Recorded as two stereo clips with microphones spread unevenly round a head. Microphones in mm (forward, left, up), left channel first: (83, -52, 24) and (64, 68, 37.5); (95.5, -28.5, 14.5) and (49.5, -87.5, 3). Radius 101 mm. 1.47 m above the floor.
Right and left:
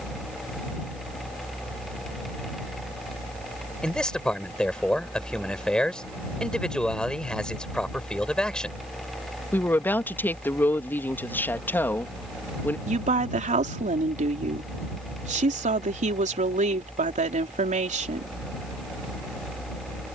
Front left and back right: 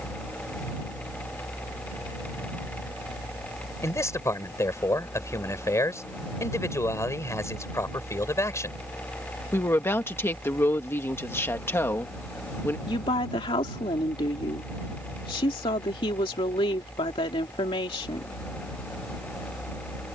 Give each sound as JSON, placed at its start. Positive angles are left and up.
{"t": 3.8, "sound": "a man speaking", "azimuth_deg": 5}
{"t": 9.5, "sound": "a woman speaking", "azimuth_deg": -5}
{"t": 12.9, "sound": "a woman speaking", "azimuth_deg": 80}